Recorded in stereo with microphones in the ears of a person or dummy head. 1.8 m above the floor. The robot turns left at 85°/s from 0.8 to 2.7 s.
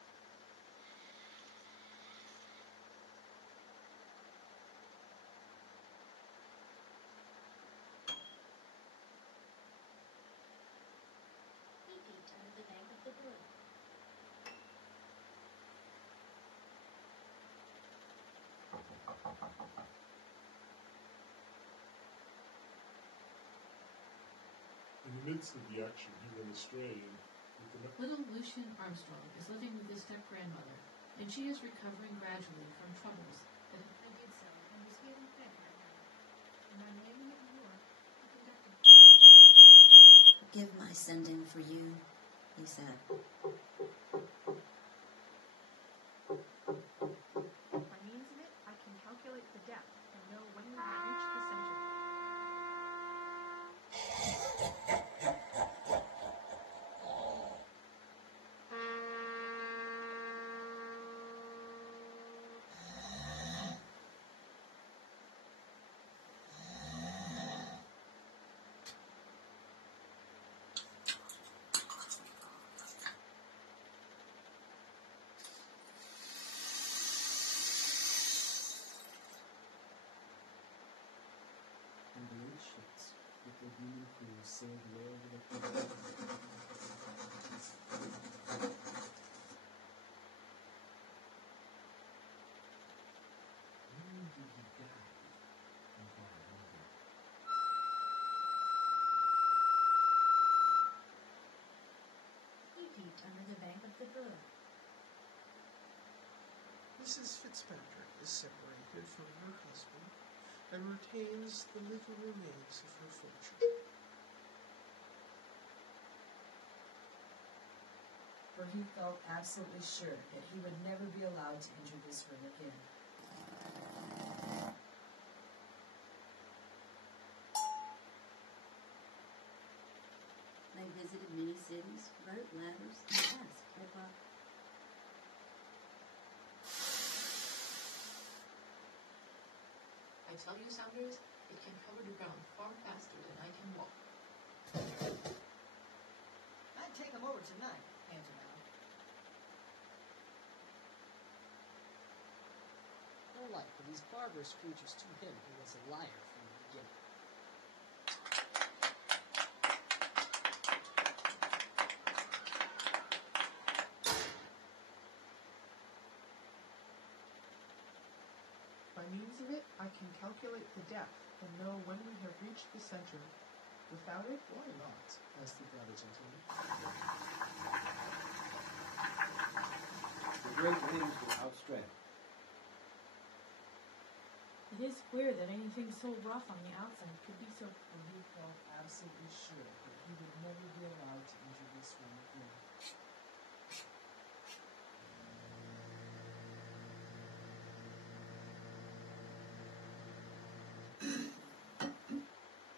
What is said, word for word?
He peeked under the bank of the brook. In the midst of the action, he went astray. And with the Little Lucian Armstrong is living with his step-grandmother, and she is recovering gradually from troubles that I did so and was feeling better now. And on leaving at New York, he conducted... Forgive my sending for you, he said. By means of it, I can calculate the depth and know when we will reach the center. And the eight ships with their human crews sailed low over the coast. When did he die? inquired Morgan. He peeped under the bank of the brook. Missus Fitzpatrick is separated from her husband and retains the little remains of her fortune. For he felt absolutely sure that he would never be allowed to enter this room again. They visited many cities, wrote letters, and asked about I tell you, Saunders, it can cover the ground far faster than I can walk. I'd take them over tonight, answered Al. No light for these barbarous creatures to him who was a liar from the beginning. By means of it, I can calculate the depth and know when we have reached the center. Without it, why not? Asked the brother gentleman. The great wings were outstretched. It is queer that anything so rough on the outside could be so... And he felt absolutely sure that he would never be allowed to enter this room again.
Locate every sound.
8.1 s a piano: 20° left (ahead or behind), 1.3 m
11.9 s a woman speaking: 45° left (ahead or behind), 1.6 m
14.4 s a piano: 70° left (ahead or behind), 0.6 m
18.7 s knocking: 65° right (ahead or behind), 1.0 m
25.0 s a man speaking: 40° left (ahead or behind), 0.9 m
28.0 s a woman speaking: 55° left (ahead or behind), 0.8 m
34.0 s a woman speaking: 65° left (ahead or behind), 2 m
38.8 s a fire alarm: 35° left (ahead or behind), 0.5 m
40.4 s a woman speaking: 65° left (ahead or behind), 0.7 m
43.1 s knocking: 55° left (ahead or behind), 1.7 m
47.9 s a woman speaking: centre (ahead or behind), 0.6 m
50.8 s a trumpet: 10° right (ahead or behind), 0.5 m
53.9 s laughter: 75° right (ahead or behind), 0.6 m
58.7 s a trumpet: 30° left (ahead or behind), 1.7 m
62.7 s snoring: centre (ahead or behind), 1.4 m
68.8 s chopping: 70° left (ahead or behind), 1.5 m
70.8 s chewing: 10° right (ahead or behind), 0.6 m
75.4 s a rattle: 60° left (ahead or behind), 1.4 m
82.1 s a man speaking: 80° left, 0.6 m
85.5 s writing: 80° left, 0.8 m
93.9 s a man speaking: 55° left (ahead or behind), 0.8 m
97.5 s a flute: 20° left (ahead or behind), 0.8 m
102.8 s a woman speaking: 65° left (ahead or behind), 1.2 m
107.0 s a woman speaking: 80° right, 0.6 m
113.6 s a cowbell: 45° left (ahead or behind), 1.7 m
118.6 s a woman speaking: 65° left (ahead or behind), 1.6 m
123.2 s a zipper: 20° right (ahead or behind), 0.5 m
127.5 s a bell: 60° left (ahead or behind), 0.7 m
130.7 s a woman speaking: 60° left (ahead or behind), 1.9 m
133.1 s a camera shutter: 50° left (ahead or behind), 1.4 m
136.6 s frying: centre (ahead or behind), 0.7 m
140.3 s a woman speaking: 45° left (ahead or behind), 1.6 m
144.7 s crumpling: 20° left (ahead or behind), 0.9 m
146.8 s a man speaking: 40° left (ahead or behind), 0.8 m
153.3 s a man speaking: 20° left (ahead or behind), 0.5 m
158.1 s a clap: 25° right (ahead or behind), 0.6 m
164.0 s a gunshot: 55° right (ahead or behind), 0.7 m
169.0 s a woman speaking: 15° left (ahead or behind), 0.9 m
174.5 s a man speaking: 75° left (ahead or behind), 0.8 m
176.5 s boiling: 30° left (ahead or behind), 1.6 m
180.4 s a man speaking: 30° right (ahead or behind), 0.7 m
184.7 s a woman speaking: 35° left (ahead or behind), 0.7 m
187.9 s a woman speaking: 40° left (ahead or behind), 1.1 m
192.8 s tape being pulled: 50° left (ahead or behind), 1.2 m
195.0 s a microwave: 75° left (ahead or behind), 1.4 m
201.0 s chopping: 65° right (ahead or behind), 1.1 m